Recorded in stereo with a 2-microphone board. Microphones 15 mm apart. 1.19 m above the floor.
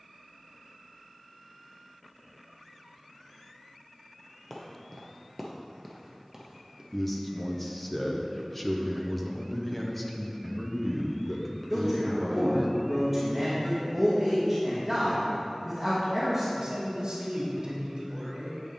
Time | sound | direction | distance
4.5 | footsteps | 25° left (ahead or behind) | 1.4 m
6.9 | a man speaking | 5° left (ahead or behind) | 0.8 m
11.7 | a man speaking | centre (ahead or behind) | 1.5 m
16.6 | a man speaking | 65° right (ahead or behind) | 1.7 m